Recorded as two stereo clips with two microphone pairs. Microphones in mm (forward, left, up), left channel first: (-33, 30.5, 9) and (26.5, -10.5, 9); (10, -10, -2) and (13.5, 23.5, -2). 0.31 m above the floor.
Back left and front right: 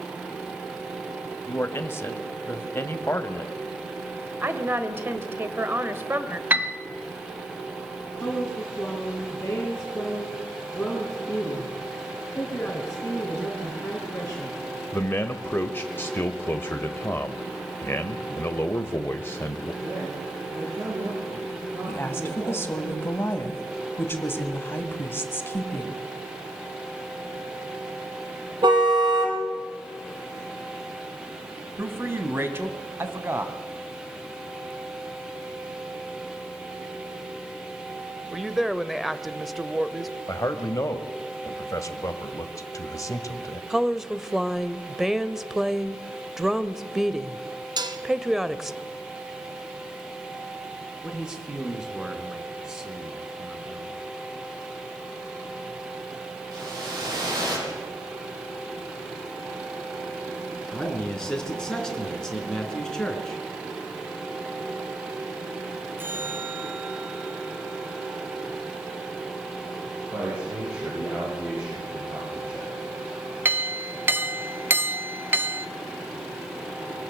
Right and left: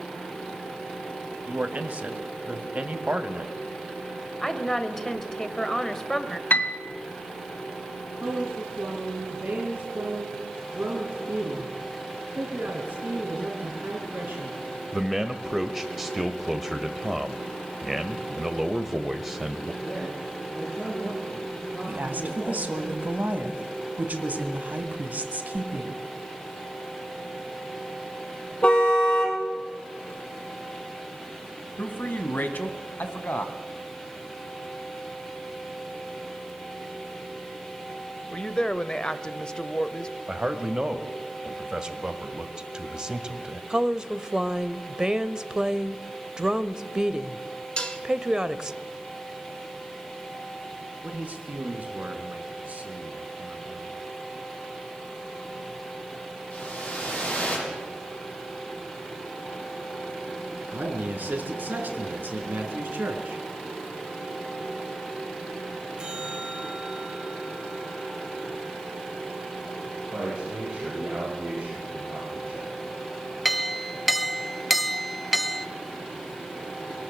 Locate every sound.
1.5 s a man speaking: 100° left, 1.9 m
4.4 s a woman speaking: 25° right, 1.6 m
6.5 s a piano: 95° right, 1.6 m
8.2 s a woman speaking: 75° left, 4.5 m
14.9 s a man speaking: 165° left, 1.1 m
19.8 s a man speaking: 35° right, 8 m
21.9 s a woman speaking: 90° left, 2.5 m
28.6 s a car horn: 40° right, 5.5 m
31.8 s a man speaking: 90° right, 2.5 m
38.3 s a woman speaking: 120° right, 0.9 m
40.3 s a man speaking: 140° left, 2.0 m
43.7 s a woman speaking: 45° left, 0.9 m
47.8 s dishes clattering: 35° right, 2 m
51.0 s a man speaking: 45° left, 4.5 m
56.5 s a whoosh: 50° right, 9 m
60.7 s a man speaking: 65° left, 4.5 m
66.0 s a bell: 20° left, 2.5 m
70.1 s a man speaking: 20° left, 9 m
73.5 s a clink: 5° right, 0.9 m